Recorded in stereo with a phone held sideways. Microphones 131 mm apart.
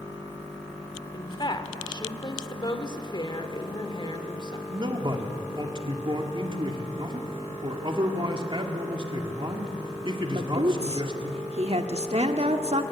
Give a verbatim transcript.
In fact, she thinks the bogus affair in her hair himself. Nobody ought to be brought into a hypnotic or otherwise abnormal state of mind if it is not suggested. He had to stand outside.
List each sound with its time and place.
1.1 s a woman speaking: 35° left (ahead or behind), 2 m
4.7 s a man speaking: 40° right (ahead or behind), 2.5 m
10.3 s a woman speaking: 50° right (ahead or behind), 1.7 m